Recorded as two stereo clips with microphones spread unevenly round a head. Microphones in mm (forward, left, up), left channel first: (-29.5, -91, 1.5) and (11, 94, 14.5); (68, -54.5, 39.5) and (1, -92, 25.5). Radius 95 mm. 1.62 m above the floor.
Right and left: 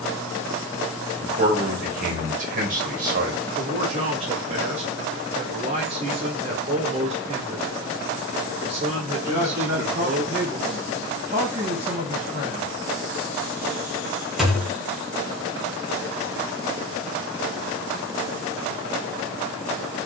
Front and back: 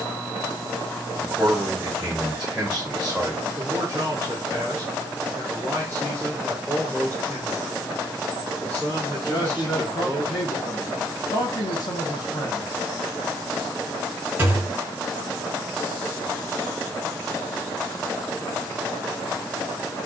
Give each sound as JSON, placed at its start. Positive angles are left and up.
{"t": 1.2, "sound": "a man speaking", "azimuth_deg": 125, "distance_m": 1.1}
{"t": 3.6, "sound": "a man speaking", "azimuth_deg": 135, "distance_m": 1.1}
{"t": 9.2, "sound": "a man speaking", "azimuth_deg": 15, "distance_m": 1.6}
{"t": 14.4, "sound": "a thud", "azimuth_deg": 155, "distance_m": 0.9}